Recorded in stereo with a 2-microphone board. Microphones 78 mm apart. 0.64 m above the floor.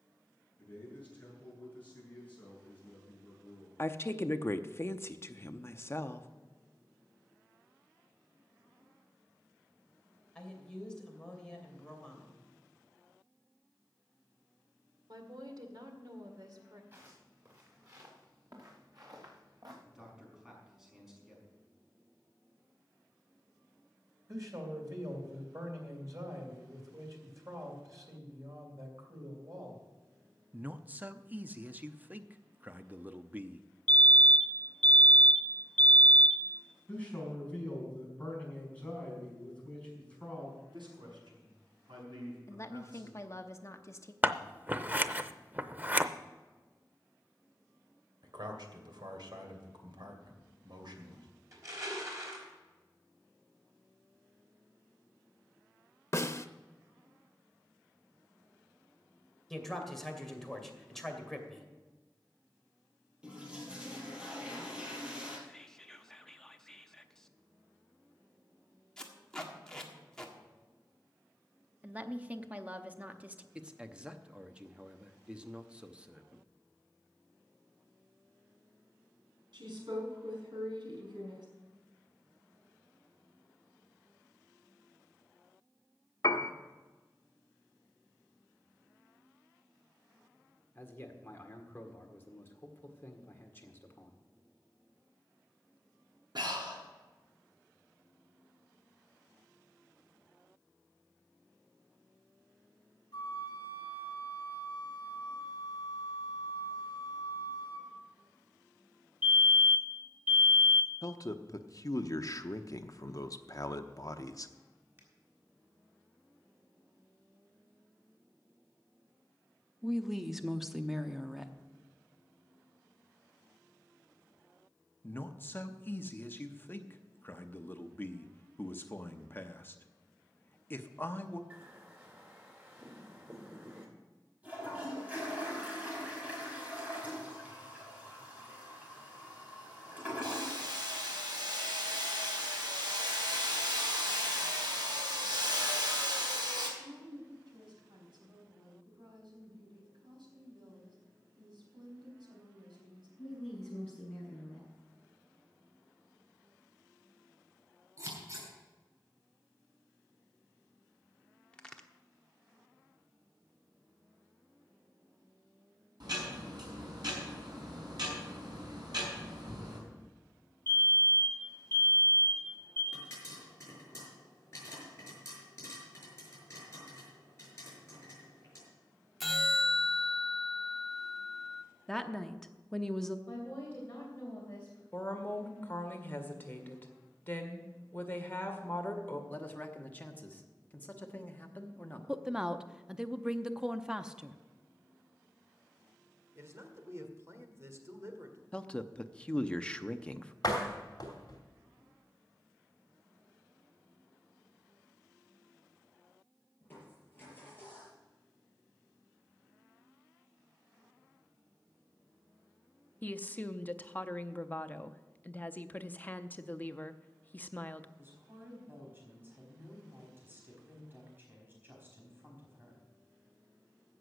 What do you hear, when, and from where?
0.6 s a man speaking: 25° left (ahead or behind), 7 m
3.8 s a woman speaking: 35° left (ahead or behind), 0.6 m
10.3 s a woman speaking: 15° left (ahead or behind), 3 m
15.1 s a woman speaking: 60° right (ahead or behind), 2 m
16.9 s footsteps: 35° right (ahead or behind), 4 m; by 19.8 s 60° right (ahead or behind), 3 m
19.9 s a man speaking: 5° right (ahead or behind), 5 m
24.3 s a man speaking: 50° right (ahead or behind), 3 m
30.5 s a man speaking: 25° right (ahead or behind), 0.6 m
33.9 s a fire alarm: 15° left (ahead or behind), 1.5 m
36.9 s a man speaking: 20° left (ahead or behind), 4.5 m
40.7 s a man speaking: 80° right, 6.5 m
42.5 s a woman speaking: 40° left (ahead or behind), 0.9 m
44.2 s scissors: 25° right (ahead or behind), 0.5 m
48.2 s a man speaking: 75° right (ahead or behind), 2.5 m
51.5 s crushing: 50° right (ahead or behind), 3.5 m
56.1 s a snare drum: 40° left (ahead or behind), 0.7 m
59.5 s a man speaking: 5° left (ahead or behind), 2 m
63.2 s a toilet flushing: 15° right (ahead or behind), 3 m
65.5 s whispering: 5° left (ahead or behind), 0.8 m
69.0 s tape being pulled: 10° left (ahead or behind), 1.6 m
71.8 s a woman speaking: 20° right (ahead or behind), 0.8 m
73.5 s a man speaking: 15° right (ahead or behind), 0.8 m
79.5 s a woman speaking: 80° right, 5 m
86.2 s a piano: 60° left (ahead or behind), 1.0 m
90.8 s a man speaking: 30° left (ahead or behind), 1.7 m
96.3 s breathing: 75° right (ahead or behind), 4 m
103.1 s a flute: 65° left (ahead or behind), 3 m
109.2 s a fire alarm: 25° right (ahead or behind), 1.9 m
111.0 s a man speaking: 50° left (ahead or behind), 0.8 m
115.0 s a finger snap: 35° right (ahead or behind), 3.5 m
119.8 s a woman speaking: 5° right (ahead or behind), 0.8 m
125.0 s a man speaking: 30° left (ahead or behind), 0.8 m
131.5 s a bird: 30° right (ahead or behind), 2.5 m
134.4 s a toilet flushing: 20° right (ahead or behind), 5 m
140.2 s hammering: 75° right (ahead or behind), 3.5 m
146.8 s a woman speaking: 80° right, 4.5 m
153.2 s a woman speaking: 20° left (ahead or behind), 6.5 m
158.0 s scissors: 50° right (ahead or behind), 7 m
161.5 s a crack: 15° left (ahead or behind), 0.9 m
166.0 s ticking: 65° right (ahead or behind), 5 m
170.7 s a fire alarm: 65° right (ahead or behind), 4.5 m
172.9 s a pop: 40° left (ahead or behind), 6 m
179.2 s a bell: centre (ahead or behind), 1.1 m
181.9 s a woman speaking: 5° left (ahead or behind), 0.7 m
183.3 s a woman speaking: 30° left (ahead or behind), 3 m
184.9 s a woman speaking: 30° left (ahead or behind), 1.8 m
189.3 s a man speaking: 25° left (ahead or behind), 1.2 m
192.1 s a woman speaking: 10° right (ahead or behind), 0.6 m
196.3 s a man speaking: 35° right (ahead or behind), 1.6 m
198.5 s a man speaking: 15° left (ahead or behind), 0.6 m
200.4 s a door slam: 55° left (ahead or behind), 2.5 m
206.6 s crushing: 25° left (ahead or behind), 4.5 m
213.0 s a woman speaking: 25° left (ahead or behind), 0.5 m
218.0 s a woman speaking: 25° right (ahead or behind), 4.5 m